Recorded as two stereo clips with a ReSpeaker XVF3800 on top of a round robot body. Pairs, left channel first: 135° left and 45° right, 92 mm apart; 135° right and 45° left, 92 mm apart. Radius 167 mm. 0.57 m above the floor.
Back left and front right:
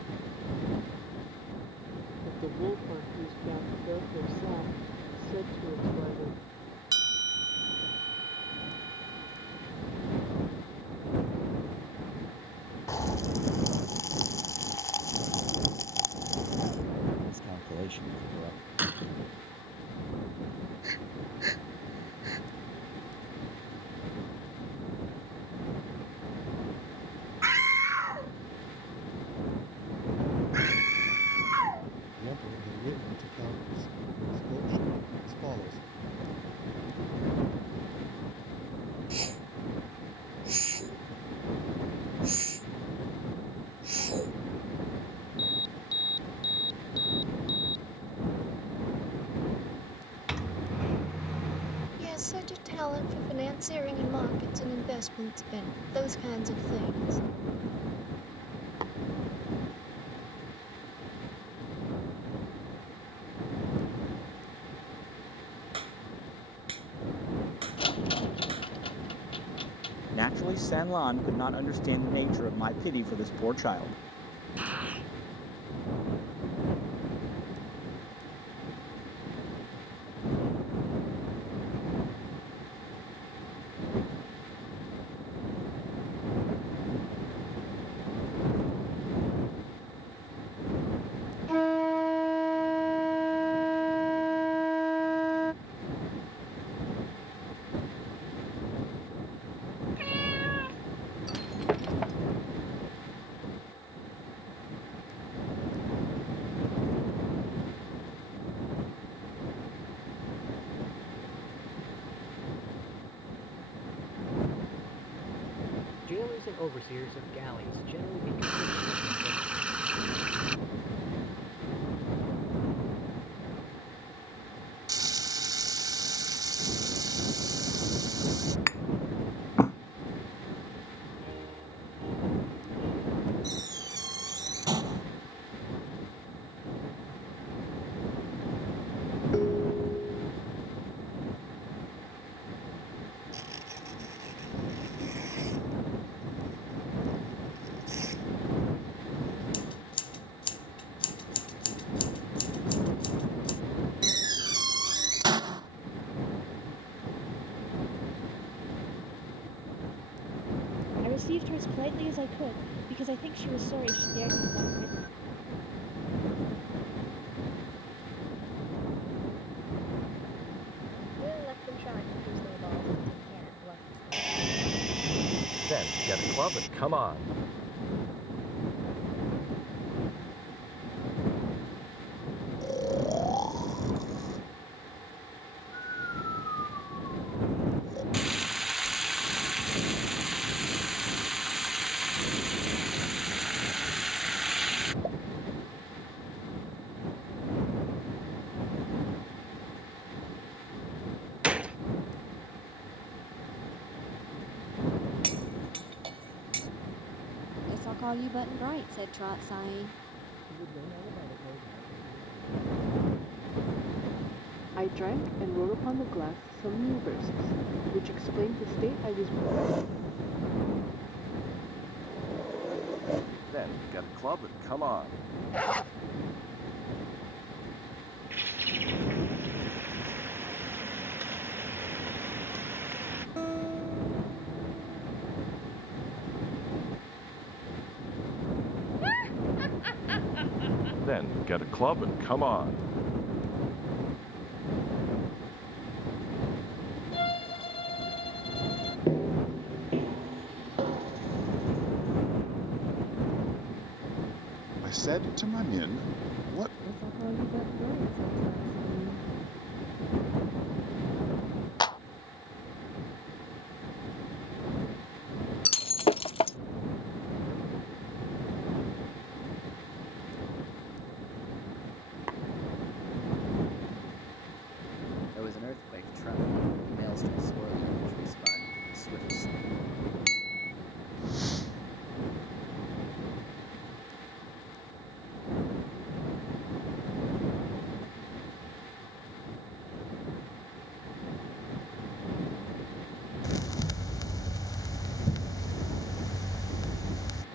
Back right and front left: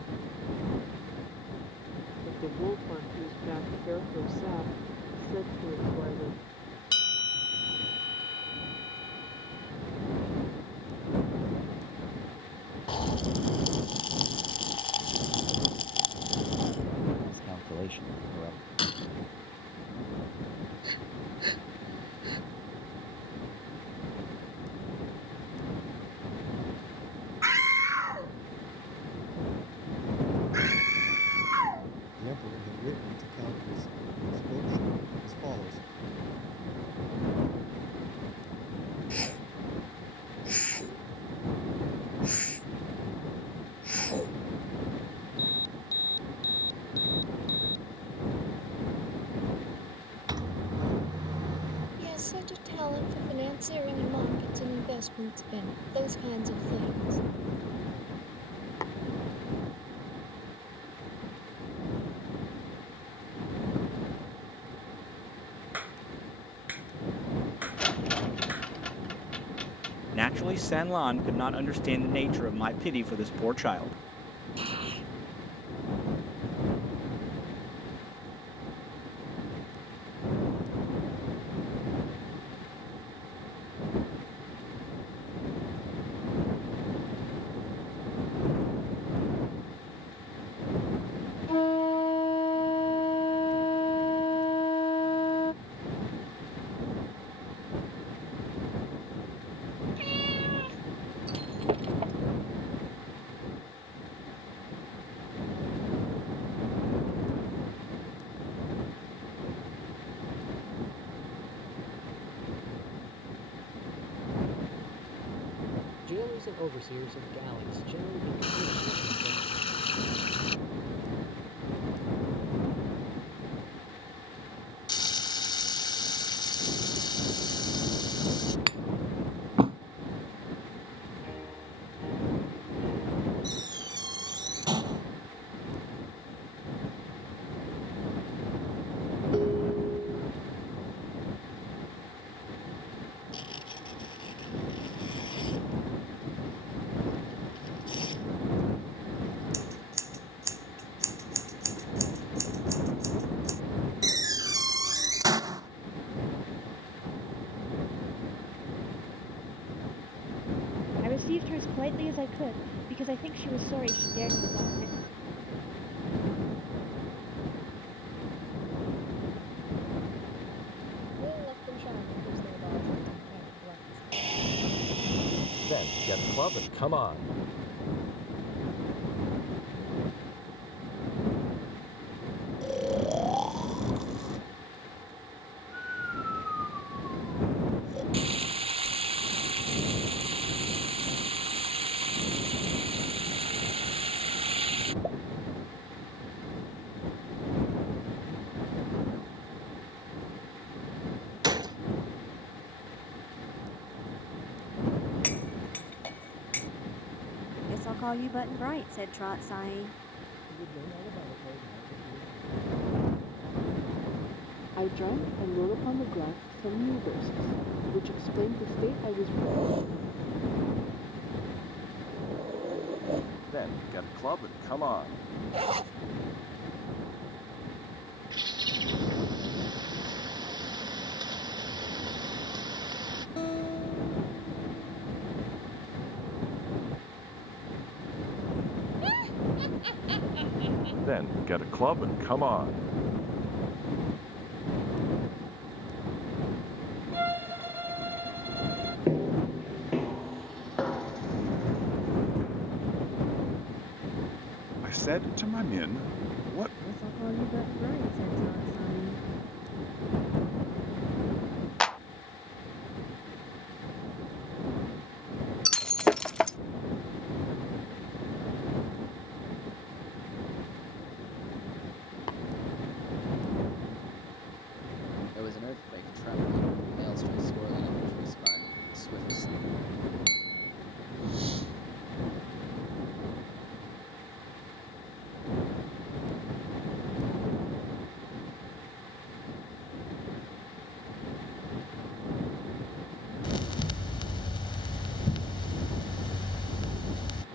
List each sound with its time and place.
2.2 s a woman speaking: 75° right; by 6.4 s 5° right
6.9 s a bell: 95° right
12.9 s a pop: 165° right
17.3 s a man speaking: 60° right
18.8 s breaking glass: 115° right
20.8 s breathing: 10° left
27.4 s a scream: straight ahead
32.2 s a man speaking: 5° right
39.1 s a whoosh: 60° right
45.4 s an alarm: 175° left
50.3 s a microwave: 40° left
52.0 s a woman speaking: 40° left
58.8 s tapping: 85° right
65.7 s a clap: 25° right
67.8 s a rattle: 145° left
70.1 s a man speaking: 130° left
74.6 s a gunshot: 30° left
91.5 s a flute: 135° right
100.0 s a cat meowing: 30° left
101.3 s breaking glass: 45° left
116.1 s a man speaking: 60° left
118.4 s a running tap: 125° right
124.9 s frying: 95° right
128.7 s tapping: 75° left
131.2 s a piano: 25° right
133.4 s a door slam: 5° left
139.3 s a ringtone: 80° left
143.3 s tearing paper: 105° right
149.5 s scissors: 105° left
154.0 s a door slam: 5° right
161.0 s a woman speaking: 30° right
163.9 s a doorbell: 30° left
171.2 s a woman speaking: 30° left
174.1 s sawing: 40° left
175.7 s a man speaking: 120° right
182.6 s snoring: 125° left
188.1 s frying: 40° left
195.0 s a pop: 15° right
201.4 s a gunshot: 30° left
205.2 s cutlery clinking: 65° right
207.7 s a woman speaking: 70° right
210.5 s a man speaking: 75° right
214.8 s a woman speaking: 125° right
219.4 s a zipper: 40° left
223.5 s a man speaking: 95° right
225.5 s a zipper: 60° left
228.3 s a bird: 20° left
233.4 s a guitar: 110° right
239.0 s a giggle: 65° left
241.1 s a man speaking: 75° left
247.1 s a violin: 115° left
249.1 s footsteps: 100° left; by 253.1 s 55° right
254.8 s a man speaking: 15° right
256.8 s a woman speaking: 75° right
261.8 s a clap: 145° left
265.6 s breaking glass: 145° left
272.3 s tapping: 110° right
275.4 s a man speaking: 170° right
278.5 s a clink: 55° left
281.2 s a whoosh: 45° left
293.4 s a thud: 170° right